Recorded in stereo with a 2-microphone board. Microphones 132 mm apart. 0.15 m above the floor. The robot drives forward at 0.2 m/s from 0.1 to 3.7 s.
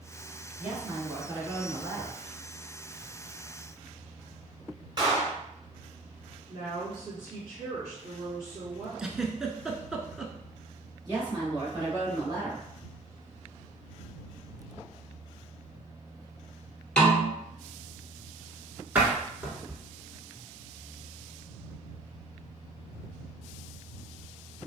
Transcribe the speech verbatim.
Yes, my lord, but I wrote him a letter. Now, since he cherished the rose so well. Yes, my lord, but I wrote him a letter.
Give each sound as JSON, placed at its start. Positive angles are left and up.
{"t": 0.6, "sound": "a woman speaking", "side_deg": -25, "distance_m": 2.0}
{"t": 5.0, "sound": "a clap", "side_deg": -35, "distance_m": 1.3}
{"t": 6.5, "sound": "a woman speaking", "side_deg": -25, "distance_m": 1.6}
{"t": 9.0, "sound": "a giggle", "side_deg": -5, "distance_m": 0.5}
{"t": 11.1, "sound": "a woman speaking", "side_deg": -30, "distance_m": 2.0}
{"t": 17.0, "sound": "a snare drum", "side_deg": 5, "distance_m": 1.6}
{"t": 18.9, "sound": "a door slam", "side_deg": -15, "distance_m": 1.4}